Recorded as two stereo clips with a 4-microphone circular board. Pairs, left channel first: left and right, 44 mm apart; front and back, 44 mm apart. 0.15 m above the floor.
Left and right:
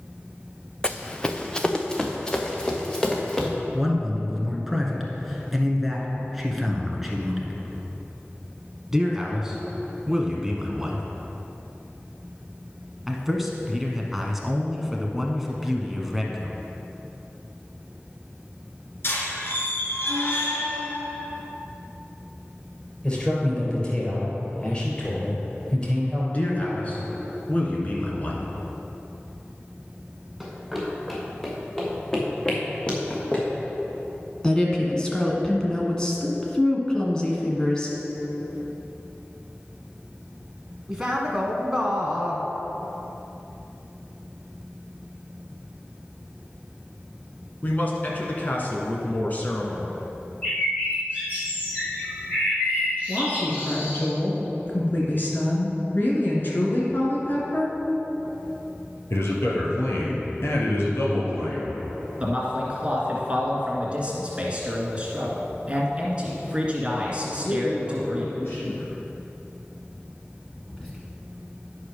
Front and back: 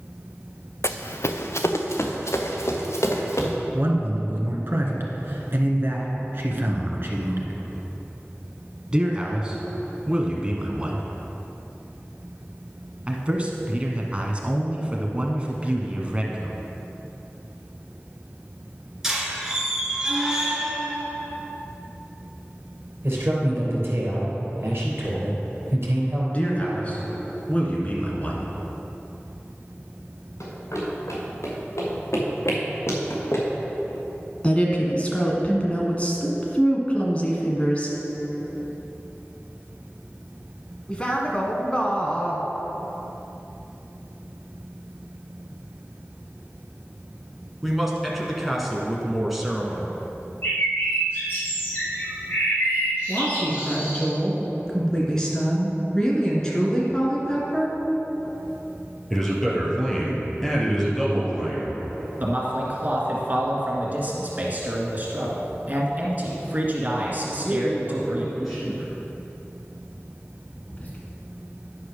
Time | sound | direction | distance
0.8 | running footsteps | 20° left | 0.5 m
3.7 | a man speaking | 175° right | 1.5 m
8.9 | a man speaking | 150° right | 1.1 m
13.1 | a man speaking | 170° right | 1.1 m
19.0 | a squeak | 100° left | 1.8 m
23.0 | a man speaking | 150° left | 3 m
26.3 | a man speaking | 45° left | 1.9 m
30.4 | running footsteps | straight ahead | 3.5 m
34.4 | a woman speaking | 30° left | 1.4 m
40.9 | a man speaking | 30° right | 1.1 m
47.6 | a man speaking | 95° left | 1.5 m
50.4 | a bird | 40° left | 3.5 m
53.1 | a woman speaking | 70° left | 2 m
59.1 | a man speaking | 80° left | 2.5 m
62.2 | a man speaking | 145° right | 2.0 m
67.3 | a man speaking | 85° left | 2 m
70.7 | whispering | 10° left | 1.5 m